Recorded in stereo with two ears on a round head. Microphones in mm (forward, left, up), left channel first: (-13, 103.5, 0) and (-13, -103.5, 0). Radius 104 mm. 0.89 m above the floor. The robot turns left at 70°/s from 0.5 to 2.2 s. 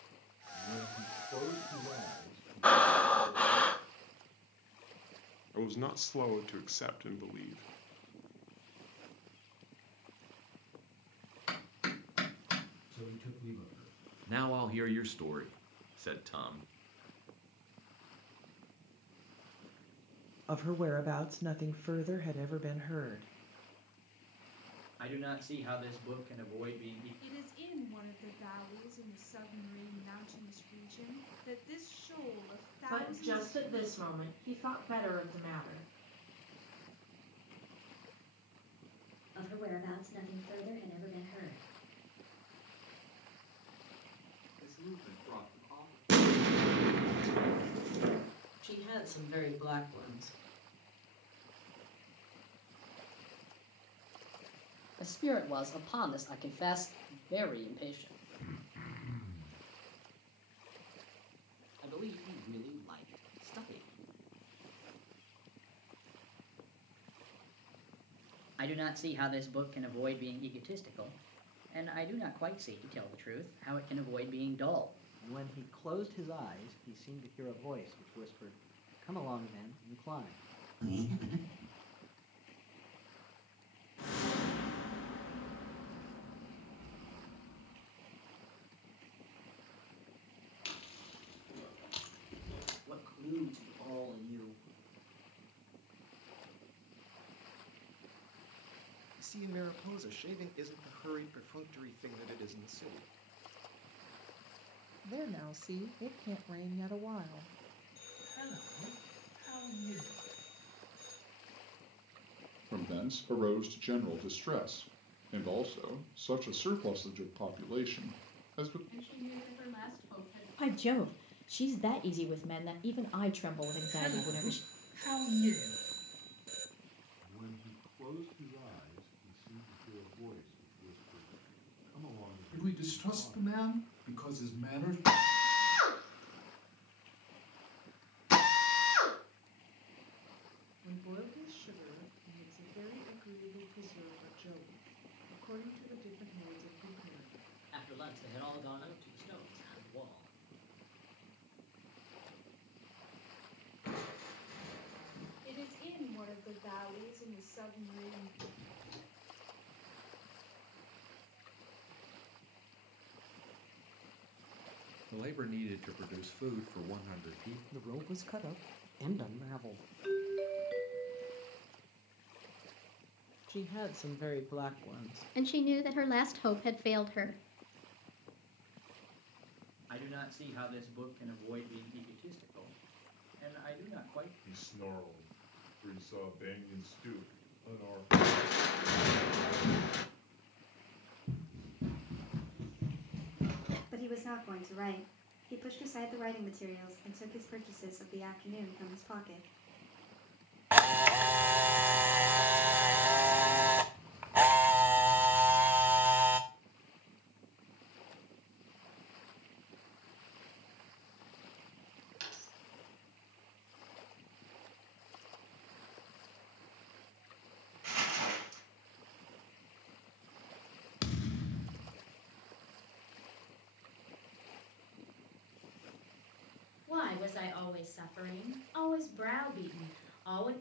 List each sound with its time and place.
0.5 s a man speaking: 70° left, 3 m; by 3.6 s 50° right, 3 m
2.6 s breathing: 5° left (ahead or behind), 0.5 m
5.5 s a man speaking: 45° left (ahead or behind), 0.6 m
11.5 s a clap: 75° left (ahead or behind), 3.5 m
12.9 s a man speaking: 25° left (ahead or behind), 3 m
14.3 s a man speaking: 55° right (ahead or behind), 1.1 m
20.5 s a woman speaking: 10° right (ahead or behind), 1.0 m
25.0 s a man speaking: 50° right (ahead or behind), 1.7 m
27.2 s a woman speaking: 55° left (ahead or behind), 1.3 m
32.9 s a woman speaking: 80° right, 1.7 m
39.4 s a woman speaking: 45° left (ahead or behind), 2 m
44.6 s a woman speaking: 75° left (ahead or behind), 2.5 m
46.1 s an explosion: 50° right (ahead or behind), 0.9 m
48.6 s a woman speaking: 75° left (ahead or behind), 2.5 m
55.0 s a man speaking: 15° left (ahead or behind), 1.2 m
58.4 s throat clearing: 35° left (ahead or behind), 0.7 m
61.8 s a man speaking: 70° right (ahead or behind), 1.2 m
68.6 s a man speaking: 45° right (ahead or behind), 1.2 m
75.2 s a man speaking: centre (ahead or behind), 1.0 m
80.8 s breathing: 70° right (ahead or behind), 2 m
84.0 s a whoosh: 50° left (ahead or behind), 0.9 m
90.7 s chewing: 25° left (ahead or behind), 1.1 m
92.9 s a man speaking: 55° right (ahead or behind), 2.5 m
99.2 s a man speaking: 70° right (ahead or behind), 0.9 m
105.0 s a woman speaking: 15° right (ahead or behind), 0.6 m
108.0 s a man speaking: 45° left (ahead or behind), 3 m
112.7 s a man speaking: 25° right (ahead or behind), 1.2 m
118.9 s a woman speaking: 60° left (ahead or behind), 4.5 m
120.6 s a woman speaking: 30° left (ahead or behind), 0.9 m
123.6 s a man speaking: 40° right (ahead or behind), 1.3 m
127.2 s a man speaking: 20° right (ahead or behind), 2.5 m
132.5 s a man speaking: 60° left (ahead or behind), 3.5 m
135.1 s a drill: 90° left, 1.8 m
140.8 s a woman speaking: 65° right (ahead or behind), 1.7 m
147.7 s a man speaking: 55° left (ahead or behind), 2 m
153.8 s crushing: 45° left (ahead or behind), 3 m
155.4 s a woman speaking: 25° left (ahead or behind), 2.5 m
158.4 s a squeak: 80° left, 4 m
165.1 s a man speaking: 40° right (ahead or behind), 1.1 m
167.7 s a man speaking: 15° right (ahead or behind), 0.7 m
170.0 s a doorbell: centre (ahead or behind), 1.3 m
173.5 s a woman speaking: 10° left (ahead or behind), 0.7 m
175.3 s a woman speaking: 40° left (ahead or behind), 0.7 m
179.9 s a man speaking: 65° right (ahead or behind), 2.5 m
184.4 s a man speaking: 50° left (ahead or behind), 2 m
188.1 s crushing: 50° left (ahead or behind), 0.7 m
191.3 s running footsteps: 55° right (ahead or behind), 3 m; by 193.8 s 25° right (ahead or behind), 0.9 m
193.9 s a woman speaking: centre (ahead or behind), 1.4 m
200.7 s a camera shutter: 10° right (ahead or behind), 0.7 m
212.2 s a dropped coin: 65° right (ahead or behind), 2 m
217.8 s crumpling: 80° right, 4.5 m
221.0 s a thud: 50° left (ahead or behind), 0.6 m
226.9 s a woman speaking: 50° left (ahead or behind), 3 m